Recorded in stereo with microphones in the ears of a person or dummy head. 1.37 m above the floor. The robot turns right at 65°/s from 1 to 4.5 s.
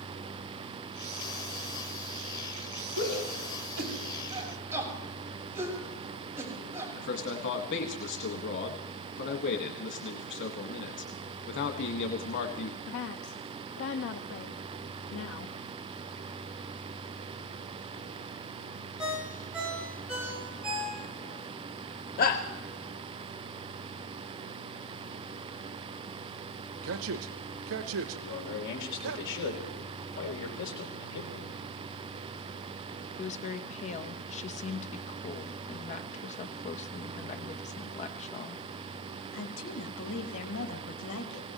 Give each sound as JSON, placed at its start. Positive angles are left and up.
{"t": 3.0, "sound": "a shout", "side_deg": -60, "distance_m": 6.0}
{"t": 7.0, "sound": "a man speaking", "side_deg": 60, "distance_m": 1.8}
{"t": 12.9, "sound": "a woman speaking", "side_deg": 65, "distance_m": 0.8}
{"t": 19.0, "sound": "a ringtone", "side_deg": -5, "distance_m": 5.0}
{"t": 22.2, "sound": "a shout", "side_deg": 45, "distance_m": 0.9}
{"t": 26.8, "sound": "a man speaking", "side_deg": -75, "distance_m": 1.0}
{"t": 28.2, "sound": "a man speaking", "side_deg": 65, "distance_m": 4.0}
{"t": 33.2, "sound": "a woman speaking", "side_deg": 35, "distance_m": 1.1}
{"t": 39.3, "sound": "a woman speaking", "side_deg": 75, "distance_m": 2.0}